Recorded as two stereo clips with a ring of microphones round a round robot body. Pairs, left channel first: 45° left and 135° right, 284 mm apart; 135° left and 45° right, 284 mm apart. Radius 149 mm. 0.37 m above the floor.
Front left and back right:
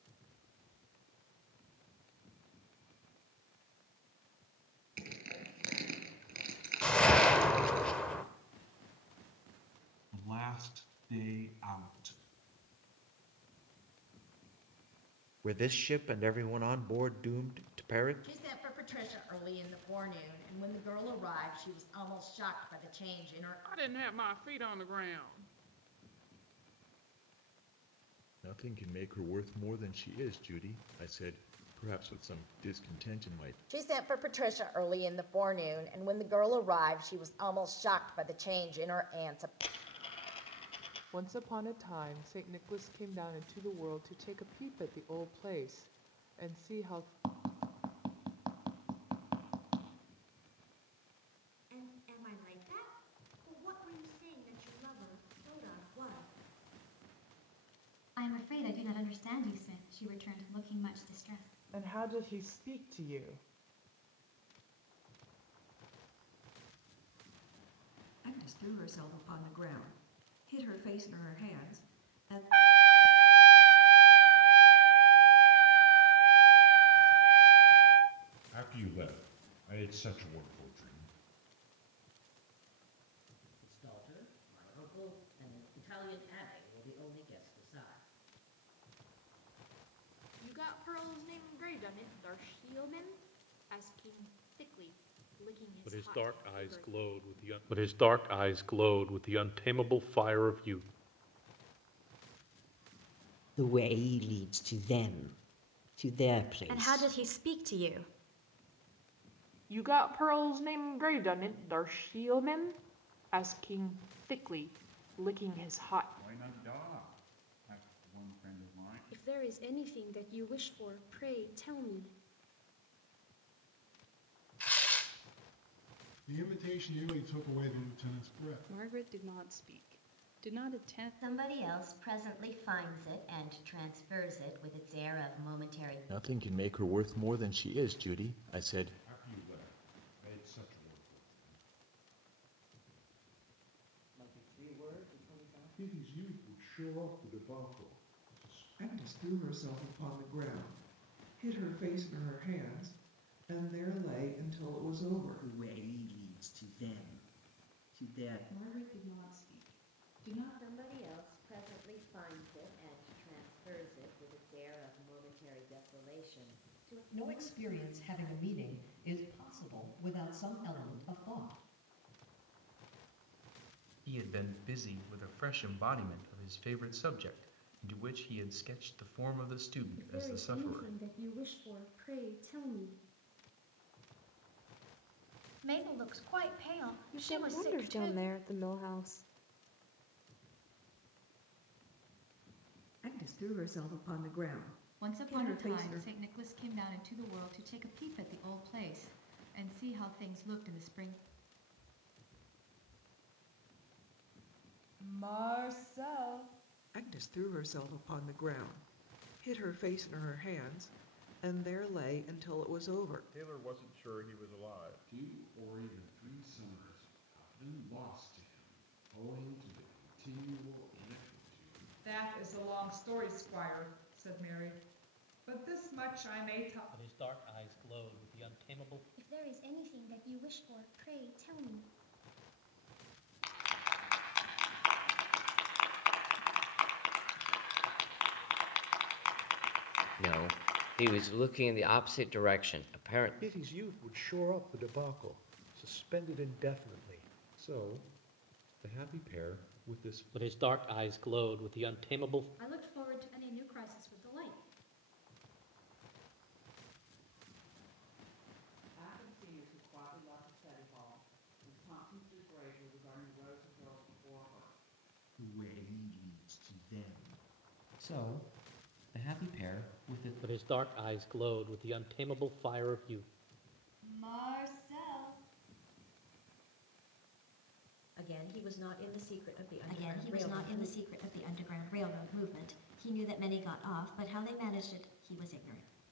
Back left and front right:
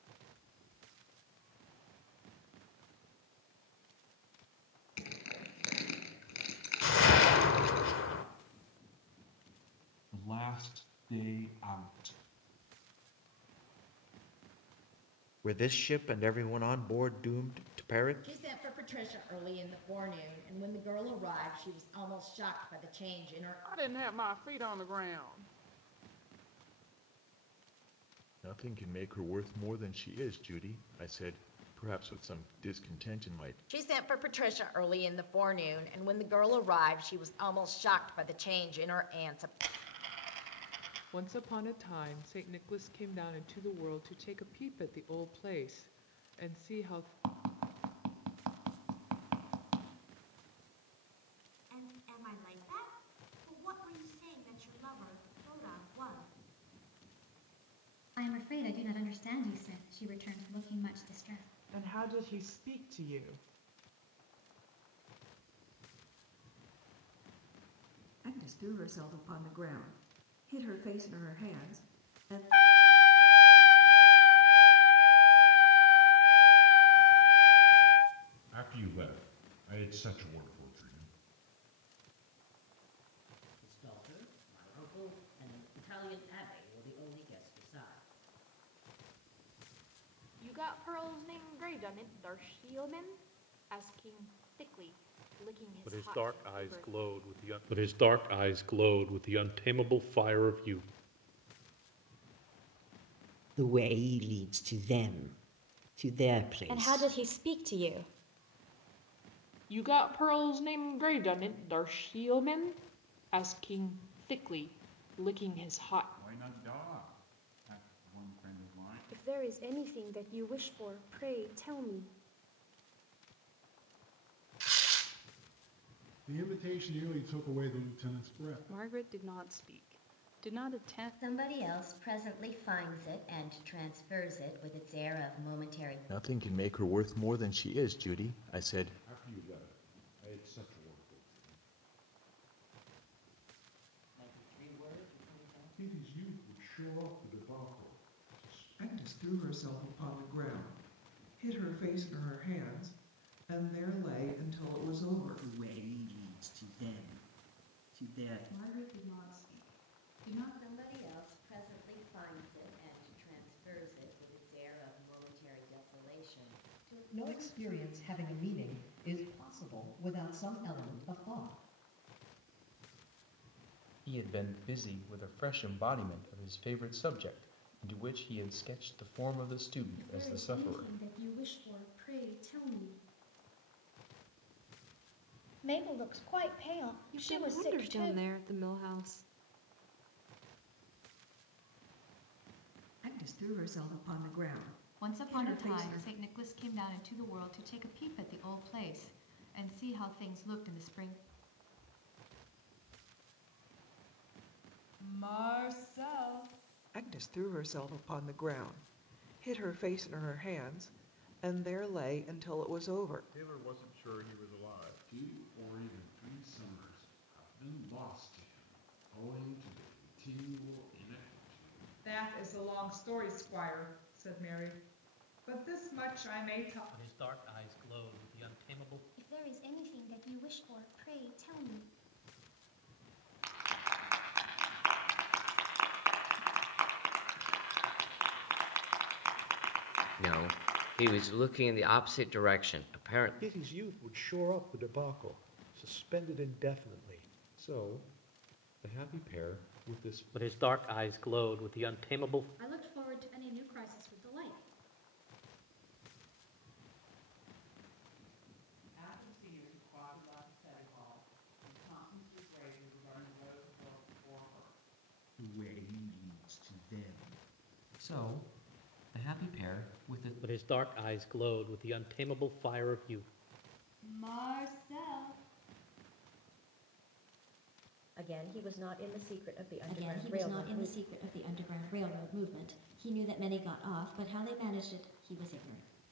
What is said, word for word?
Last day out. Were this ship and everyone on board doomed to perish? She sent for Patricia early in the forenoon, and when the girl arrived, she was almost shocked by the change in her... I didn't have my feet on the ground. Nothing can make her worth more than she is, Judy, I said, perhaps with some discontent in my... She sent for Patricia early in the forenoon, and when the girl arrived, she was almost shocked by the change in her aunt's... Once upon a time, Saint Nicholas came down into the world to take a peep at the old place and see how... And am I like that? But what were you saying that your lover, Rhoda, was? I am afraid I do not understand you, Sith, she returned, looking much distressed. And how did he speak to you? Agnes threw herself upon the ground, hid her face in her hands, and... After you left, I had such a wonderful dream. His daughter, my uncle, and an Italian abbé were the only guests beside. You got Pearl's name engraved on it, Darshiomen? Asked King thickly, licking his But his dark eyes glowed with the un But his dark eyes glowed with the untamable fire of youth. The way leads to them, to their place. And how did he speak to you? You got Pearl's name engraved on it, Darshiomen? Asked King thickly, licking his hot... Why not da? Asked one friend of mine. If there is anything that you wish for, pray tell me. The invitation nearly took away the lieutenant's breath. Margaret did not speak, did not attempt. Somebody else presently finds it and transfers it with its air of momentary... Nothing can make her worth more than she is, Judy, I said. After you left, I had such a wonderful dream. Maybe three words or three times? Kitty's youth would show off the debacle. Agnes threw herself upon the ground, hid her face in her hands, and there lay until it was over. The way leads to them, to their... Margaret did not speak. Did not... Somebody else presently finds it and transfers it with its air of momentary desolation. To... No experience having a meaning is possible without some element of thought. He had been busy with a fresh embodiment of his favorite subject, into which he had sketched the form of the student as the sufferer. If there is anything that you wish for, pray tell me. Mabel looks quite pale. You she was sick down too. There at the mill house. Agnes threw herself upon the ground. Once upon a time, Saint Nicholas came down into the world to take a peep at the old place and see how things looked in the spring. Marcel. Agnes threw herself upon the ground, hid her face in her hands, and there lay until it was over. Taylor wasn't sure he was alive. Two or even three summers have been lost to him, owing to the continual inactivity. That is a long story, Squire, said Mary. But this much I may tell. But his dark eyes glowed with the untamable... If there is anything that you wish for, pray tell me. No, he was looking in the opposite direction, apparently. Kitty's youth would shore up the debacle, suspended indefinitely. So, the happy pair with this... But his dark eyes glowed with the untamable... I looked forward to any new crisis with delight. After the seniors had quietly left the study hall, Miss Thompson stood bravely regarding the rows of bills before her. The way leads to them. So... the happy pair with it. But his dark eyes glowed with the untamable fire of youth. Marcel. Again, he was not in the secret of the underground Again, he was not in the secret of the Underground Railroad movement. He knew that many got off, but how they managed it, he was ignorant.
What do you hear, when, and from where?
5.0 s crushing: 165° left, 4 m
6.8 s a whoosh: 130° left, 1.9 m
10.1 s a man speaking: 155° right, 3.5 m
15.4 s a man speaking: straight behind, 1.1 m
18.2 s a woman speaking: 20° left, 5 m
23.6 s a woman speaking: 115° right, 0.9 m
28.4 s a man speaking: 50° left, 0.9 m
33.7 s a woman speaking: 150° left, 1.3 m
39.6 s a dropped coin: 25° right, 2 m
41.1 s a woman speaking: 155° left, 1.0 m
47.2 s tapping: 60° right, 1.5 m
51.7 s a woman speaking: 75° right, 5 m
58.2 s a woman speaking: 80° left, 4 m
61.7 s a woman speaking: 55° right, 1.2 m
68.2 s a woman speaking: 35° left, 5 m
72.5 s a trumpet: 175° right, 0.9 m
78.5 s a man speaking: 5° right, 2.5 m
83.6 s a man speaking: 90° left, 7.5 m
90.4 s a woman speaking: 35° left, 1.7 m
95.8 s a man speaking: 30° left, 1.1 m
97.7 s a man speaking: 55° right, 1.0 m
103.6 s a man speaking: 5° right, 1.1 m
106.7 s a woman speaking: 110° right, 1.5 m
109.7 s a woman speaking: 155° left, 1.4 m
116.2 s a man speaking: 85° right, 2.5 m
119.1 s a woman speaking: 35° left, 1.6 m
124.6 s tearing paper: 35° right, 1.9 m
126.3 s a man speaking: 40° left, 5 m
128.7 s a woman speaking: 130° right, 1.1 m
131.2 s a woman speaking: 170° right, 3.5 m
136.1 s a man speaking: 175° right, 0.8 m
139.0 s a man speaking: 55° left, 6 m
144.2 s a man speaking: 145° left, 9.5 m
145.8 s a man speaking: 125° left, 7.5 m
148.8 s a woman speaking: 160° left, 7 m
155.4 s a man speaking: straight ahead, 5 m
158.5 s a woman speaking: 110° left, 5.5 m
160.6 s a woman speaking: 140° left, 7.5 m
167.1 s a man speaking: 70° left, 9.5 m
174.1 s a man speaking: 155° right, 2.5 m
180.0 s a woman speaking: 140° left, 6 m
185.6 s a woman speaking: 160° right, 2.5 m
187.1 s a woman speaking: 35° right, 1.2 m
193.0 s a woman speaking: 40° right, 5.5 m
195.0 s a woman speaking: 170° left, 2.5 m
201.3 s footsteps: 45° left, 6 m; by 203.1 s 55° left, 7.5 m
205.0 s a woman speaking: 145° left, 2.5 m
206.9 s a woman speaking: 50° left, 1.4 m
213.3 s a man speaking: 135° left, 2.0 m
215.1 s a man speaking: 170° left, 5 m
222.1 s a woman speaking: straight behind, 6.5 m
226.9 s a man speaking: 110° left, 2.5 m
229.2 s a woman speaking: 170° left, 3 m
233.4 s a clap: 35° left, 4 m
240.2 s a man speaking: 100° left, 1.1 m
243.4 s a man speaking: 95° right, 1.6 m
247.6 s a man speaking: straight behind, 1.7 m
250.3 s a man speaking: 155° right, 1.2 m
252.6 s a woman speaking: 5° left, 5.5 m
259.0 s a woman speaking: 145° left, 10 m
265.4 s a man speaking: 80° left, 5 m
268.0 s a man speaking: 105° left, 3 m
270.4 s a man speaking: 170° left, 0.9 m
274.0 s a woman speaking: 140° right, 9 m
278.2 s a woman speaking: 40° left, 2 m
279.9 s a woman speaking: 25° left, 4 m